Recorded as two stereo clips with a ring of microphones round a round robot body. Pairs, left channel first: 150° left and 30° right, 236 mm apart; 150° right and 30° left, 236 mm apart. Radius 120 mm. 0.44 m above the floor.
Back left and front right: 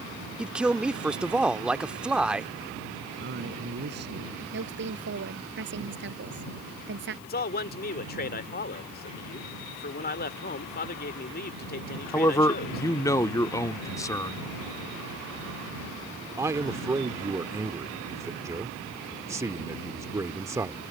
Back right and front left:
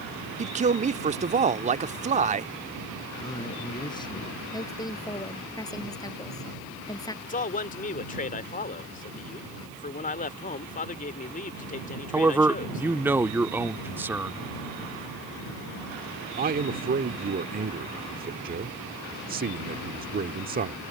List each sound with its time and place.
0.4 s a man speaking: 50° left
3.2 s a man speaking: 80° right
4.5 s a woman speaking: 75° right
7.2 s a man speaking: 170° left
12.1 s a man speaking: 95° left
16.4 s a man speaking: 40° left